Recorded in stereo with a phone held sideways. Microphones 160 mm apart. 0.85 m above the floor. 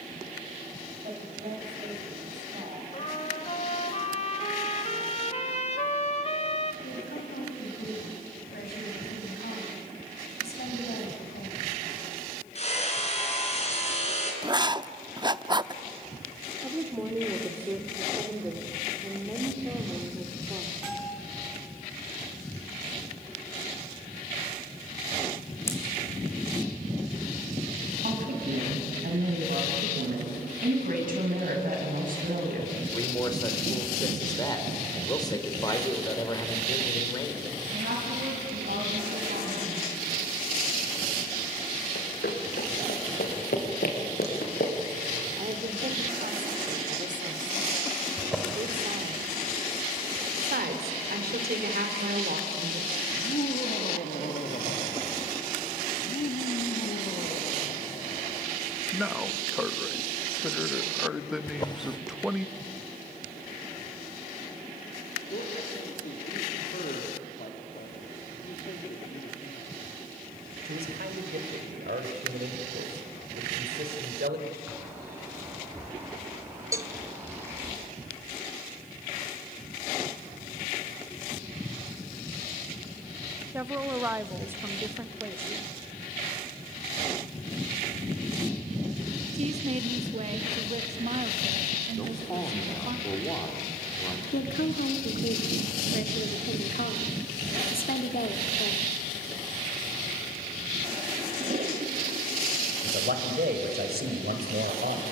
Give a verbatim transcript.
Public mourning was observed for seven days, and many ceremonies were performed. Three more such cool trips as that, and we'll say goodbye to it without ever having taken it rain again. Besides, I shall take a half mile walk from this. Now, Cartwright, consider are the names of twenty. It is highly gifted, the art of human intercourse, which consists in delicate. Several arrivals from different places. He's made his way to Rick's Milestone and don't fall or walk. He had come home from Cleveland, where she was attending college, to spend a day with a friend. It's a lucky day which I see once more on.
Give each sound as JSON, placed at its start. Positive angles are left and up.
{"t": 1.0, "sound": "a woman speaking", "side_deg": -50, "distance_m": 5.5}
{"t": 2.9, "sound": "a trumpet", "side_deg": 45, "distance_m": 2.0}
{"t": 6.8, "sound": "a woman speaking", "side_deg": 85, "distance_m": 4.5}
{"t": 12.6, "sound": "hammering", "side_deg": 45, "distance_m": 5.0}
{"t": 14.4, "sound": "writing", "side_deg": -30, "distance_m": 0.6}
{"t": 16.6, "sound": "a woman speaking", "side_deg": -15, "distance_m": 2.0}
{"t": 20.8, "sound": "a bell", "side_deg": -5, "distance_m": 6.5}
{"t": 25.7, "sound": "a pop", "side_deg": 15, "distance_m": 3.5}
{"t": 28.0, "sound": "a woman speaking", "side_deg": -60, "distance_m": 6.5}
{"t": 32.9, "sound": "a man speaking", "side_deg": 25, "distance_m": 3.0}
{"t": 37.7, "sound": "a woman speaking", "side_deg": -85, "distance_m": 6.5}
{"t": 42.0, "sound": "running footsteps", "side_deg": 80, "distance_m": 3.5}
{"t": 45.4, "sound": "a woman speaking", "side_deg": -55, "distance_m": 2.5}
{"t": 48.2, "sound": "a drawer", "side_deg": 0, "distance_m": 2.5}
{"t": 50.4, "sound": "a woman speaking", "side_deg": -75, "distance_m": 2.5}
{"t": 53.1, "sound": "laughter", "side_deg": 65, "distance_m": 2.0}
{"t": 58.9, "sound": "a man speaking", "side_deg": -5, "distance_m": 1.0}
{"t": 61.5, "sound": "a drawer", "side_deg": 25, "distance_m": 0.6}
{"t": 65.3, "sound": "a man speaking", "side_deg": 60, "distance_m": 2.5}
{"t": 70.7, "sound": "a man speaking", "side_deg": -80, "distance_m": 3.0}
{"t": 74.7, "sound": "a bird", "side_deg": -15, "distance_m": 6.0}
{"t": 76.7, "sound": "a cowbell", "side_deg": -20, "distance_m": 0.8}
{"t": 83.5, "sound": "a woman speaking", "side_deg": -15, "distance_m": 0.8}
{"t": 89.3, "sound": "a woman speaking", "side_deg": -45, "distance_m": 1.3}
{"t": 92.0, "sound": "a man speaking", "side_deg": 20, "distance_m": 2.0}
{"t": 94.3, "sound": "a woman speaking", "side_deg": 70, "distance_m": 1.6}
{"t": 101.3, "sound": "a toilet flushing", "side_deg": -55, "distance_m": 1.5}
{"t": 102.8, "sound": "a man speaking", "side_deg": -80, "distance_m": 3.0}